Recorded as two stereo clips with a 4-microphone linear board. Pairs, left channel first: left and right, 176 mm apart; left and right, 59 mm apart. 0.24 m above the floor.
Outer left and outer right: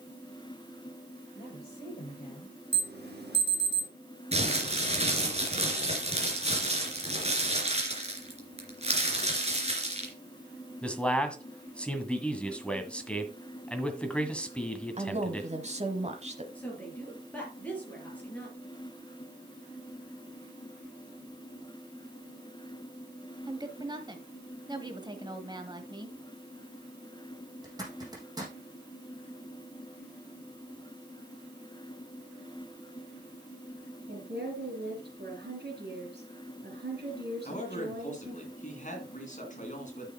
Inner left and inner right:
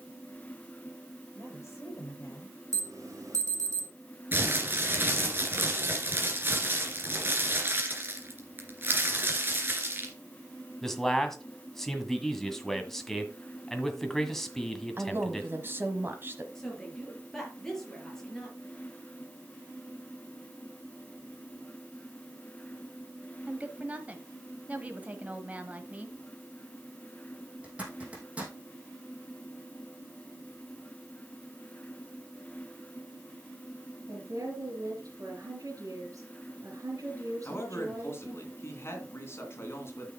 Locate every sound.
1.4 s a woman speaking: 45° left (ahead or behind), 6.5 m
2.7 s an alarm: 70° right (ahead or behind), 3.5 m
4.3 s crumpling: 35° right (ahead or behind), 3 m
10.8 s a man speaking: 5° left (ahead or behind), 1.7 m
15.0 s a man speaking: 40° right (ahead or behind), 1.2 m
16.6 s a woman speaking: 10° left (ahead or behind), 5 m
23.5 s a woman speaking: 25° right (ahead or behind), 1.0 m
27.6 s a zipper: 20° right (ahead or behind), 4.5 m
34.1 s a woman speaking: 70° right (ahead or behind), 4 m
37.5 s a man speaking: 45° left (ahead or behind), 3 m